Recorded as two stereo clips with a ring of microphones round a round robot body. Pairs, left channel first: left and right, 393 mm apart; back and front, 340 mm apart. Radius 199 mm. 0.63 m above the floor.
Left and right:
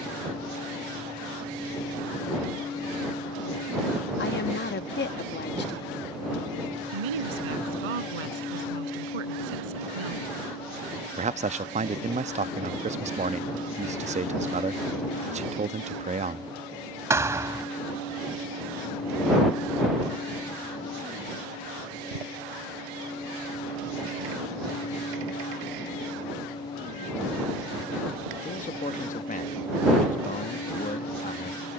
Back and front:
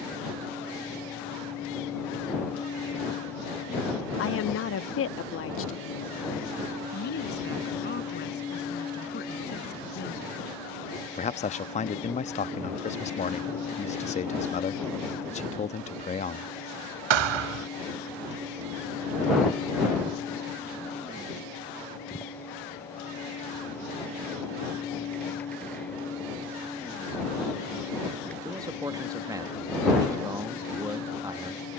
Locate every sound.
4.2 s a woman speaking: 145° left
6.9 s a woman speaking: 110° right
11.2 s a man speaking: 140° right
17.1 s a thud: 5° right
22.1 s a door slam: 95° right
28.4 s a man speaking: 60° left